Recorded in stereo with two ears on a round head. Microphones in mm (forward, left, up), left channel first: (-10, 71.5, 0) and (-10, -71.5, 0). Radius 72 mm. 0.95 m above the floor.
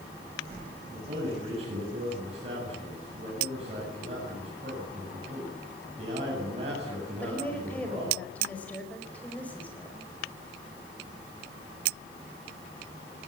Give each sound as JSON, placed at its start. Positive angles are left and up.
{"t": 0.9, "sound": "a man speaking", "side_deg": -40, "distance_m": 8.0}
{"t": 7.2, "sound": "a woman speaking", "side_deg": 10, "distance_m": 5.0}